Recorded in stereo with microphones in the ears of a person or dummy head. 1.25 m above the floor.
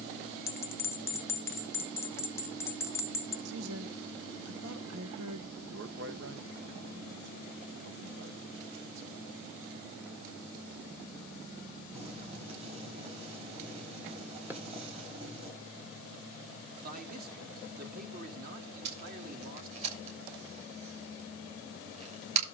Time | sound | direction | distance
0.5 | a bell | 10° left (ahead or behind) | 0.6 m
3.5 | a woman speaking | 80° right | 1.1 m
5.7 | a man speaking | 60° right (ahead or behind) | 1.2 m
11.9 | boiling | 30° right (ahead or behind) | 6 m
14.5 | a thud | 10° right (ahead or behind) | 1.4 m
16.8 | a man speaking | 50° right (ahead or behind) | 2.0 m
18.9 | tape being pulled | 35° right (ahead or behind) | 6 m